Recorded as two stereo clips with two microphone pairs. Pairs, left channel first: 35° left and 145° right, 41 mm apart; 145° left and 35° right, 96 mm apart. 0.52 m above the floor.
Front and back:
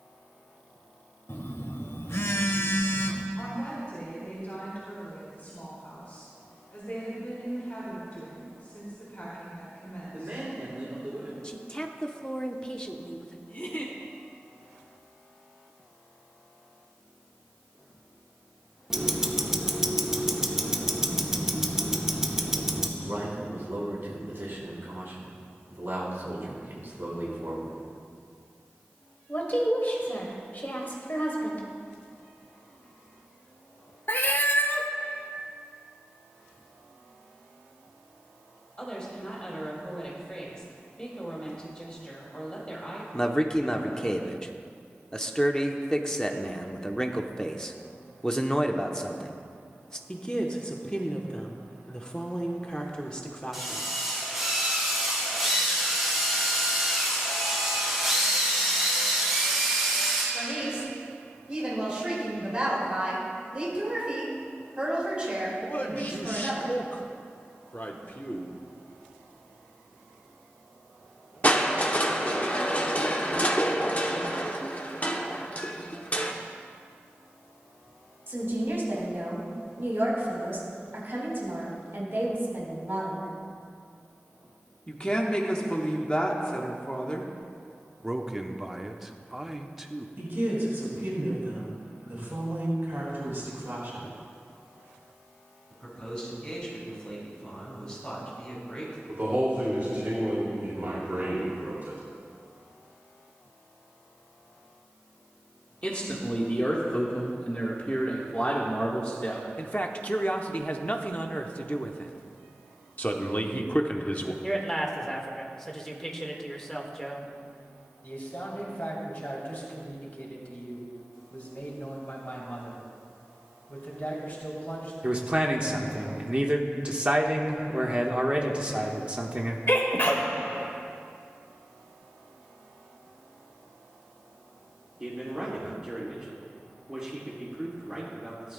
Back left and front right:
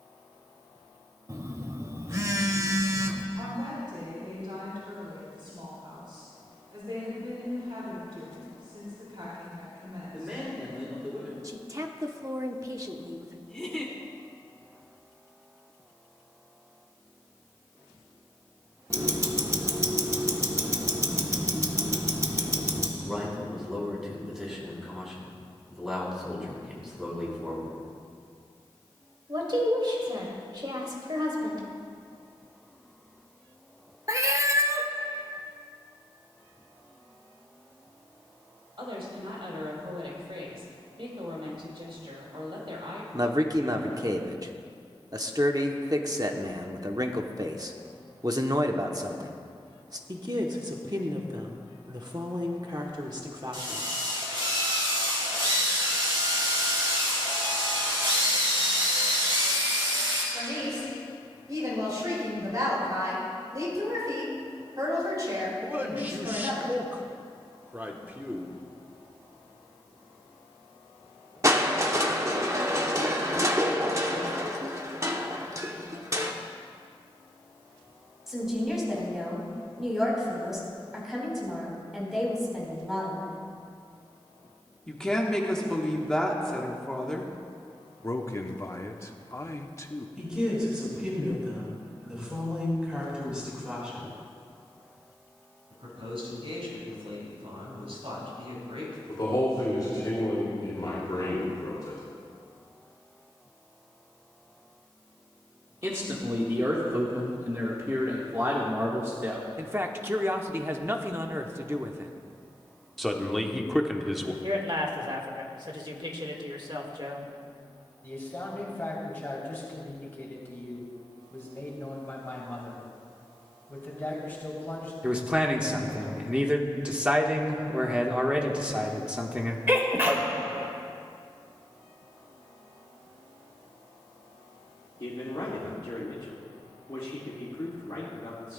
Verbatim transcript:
On that day they dined early at the small house, as they had been in the habit of doing since the packing had commenced. The man family of the women. She tapped the floor impatiently with rifle was lowered to a position of caution. The loud soldier came slowly forward. What do you wish, sir? She asked her husband. Others cannot utter a poetic phrase, make a romantic gesture, or let their eye... Mavriki Mavrikevich, a sturdy, thick-set man with a wrinkled face, was annoyed about something. He gives his opinion of them in the following characteristic fashion. Bernice, even while shrieking the battle cry, leaped to her feet, hurdled her chair, and reached for another. Cried Pew. Some juniors that I know, New York fellows, are coming tomorrow, and they will spend a lot of money. You can't make us believe that, said her father. Broken by it, I too. He gives his opinion of them in the following characteristic fashion. The proposed engagement with Lady Fawn was thought to be a great... But the whole thing is tingling in my brain, wrote it. Instantly, the earth opened, and there appeared a flight of marble steps. In fact, curiosity has nothing on earth to do with it. Suddenly, he quickened his... Here at last is Africa, such as you pictured it to yourself, Joe. The astounding fact which I have just communicated to you was made known by my mother. With the dagger still plunged... He was planning something, and either deciding or had already decided something... He had been right about Jerry Mitchell, which he could be proved right about the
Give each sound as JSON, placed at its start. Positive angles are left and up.
{"t": 1.3, "sound": "a phone buzzing", "azimuth_deg": 20, "distance_m": 0.6}
{"t": 3.4, "sound": "a woman speaking", "azimuth_deg": -10, "distance_m": 3.5}
{"t": 10.1, "sound": "a man speaking", "azimuth_deg": -115, "distance_m": 2.5}
{"t": 11.4, "sound": "a woman speaking", "azimuth_deg": -15, "distance_m": 0.8}
{"t": 13.5, "sound": "a giggle", "azimuth_deg": 60, "distance_m": 1.8}
{"t": 18.9, "sound": "ticking", "azimuth_deg": -75, "distance_m": 1.0}
{"t": 23.0, "sound": "a man speaking", "azimuth_deg": -125, "distance_m": 3.5}
{"t": 29.3, "sound": "a woman speaking", "azimuth_deg": -5, "distance_m": 2.0}
{"t": 34.1, "sound": "a cat meowing", "azimuth_deg": 15, "distance_m": 0.5}
{"t": 38.8, "sound": "a woman speaking", "azimuth_deg": -35, "distance_m": 3.5}
{"t": 43.1, "sound": "a man speaking", "azimuth_deg": -30, "distance_m": 0.8}
{"t": 50.1, "sound": "a woman speaking", "azimuth_deg": -25, "distance_m": 1.0}
{"t": 53.5, "sound": "a drill", "azimuth_deg": -65, "distance_m": 3.5}
{"t": 60.3, "sound": "a woman speaking", "azimuth_deg": -85, "distance_m": 3.5}
{"t": 65.6, "sound": "a man speaking", "azimuth_deg": 25, "distance_m": 1.0}
{"t": 71.4, "sound": "crushing", "azimuth_deg": 5, "distance_m": 0.9}
{"t": 78.3, "sound": "a woman speaking", "azimuth_deg": -125, "distance_m": 3.5}
{"t": 84.9, "sound": "a woman speaking", "azimuth_deg": 65, "distance_m": 1.0}
{"t": 88.0, "sound": "a man speaking", "azimuth_deg": 140, "distance_m": 0.7}
{"t": 90.2, "sound": "a woman speaking", "azimuth_deg": -115, "distance_m": 4.0}
{"t": 95.7, "sound": "a man speaking", "azimuth_deg": -35, "distance_m": 5.0}
{"t": 99.1, "sound": "a man speaking", "azimuth_deg": 180, "distance_m": 3.5}
{"t": 105.8, "sound": "a man speaking", "azimuth_deg": 0, "distance_m": 1.2}
{"t": 109.6, "sound": "a man speaking", "azimuth_deg": 5, "distance_m": 0.8}
{"t": 113.0, "sound": "a man speaking", "azimuth_deg": 50, "distance_m": 0.9}
{"t": 114.4, "sound": "a man speaking", "azimuth_deg": -40, "distance_m": 1.5}
{"t": 118.0, "sound": "a man speaking", "azimuth_deg": 75, "distance_m": 3.0}
{"t": 125.0, "sound": "a man speaking", "azimuth_deg": -110, "distance_m": 1.1}
{"t": 129.7, "sound": "a sneeze", "azimuth_deg": 25, "distance_m": 1.7}
{"t": 135.0, "sound": "a man speaking", "azimuth_deg": 150, "distance_m": 1.5}